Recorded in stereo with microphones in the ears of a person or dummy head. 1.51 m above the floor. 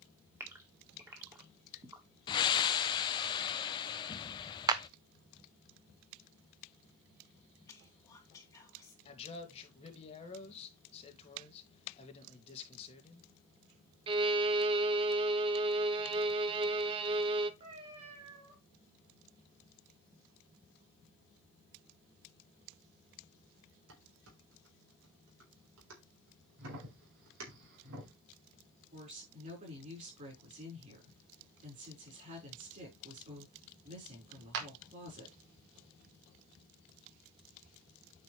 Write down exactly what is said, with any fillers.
Judge Rivieros, said Torres, evidently disconcerted. Of course, nobody knew Sprague was in here, and since his hat and stick was both missing from the hall closet,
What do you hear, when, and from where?
0.4 s a gasp: 15° right (ahead or behind), 1.6 m
2.3 s breathing: 25° left (ahead or behind), 0.5 m
4.7 s a clap: 25° right (ahead or behind), 0.8 m
7.7 s whispering: 20° left (ahead or behind), 3 m
9.1 s a man speaking: 35° left (ahead or behind), 2 m
14.1 s a violin: 30° right (ahead or behind), 0.9 m
17.6 s a cat meowing: 40° right (ahead or behind), 4.5 m
23.9 s dishes clattering: 80° right, 4 m
26.6 s a crack: 70° right (ahead or behind), 3.5 m
28.9 s a woman speaking: 45° right (ahead or behind), 5 m
34.5 s a clap: 70° right (ahead or behind), 1.7 m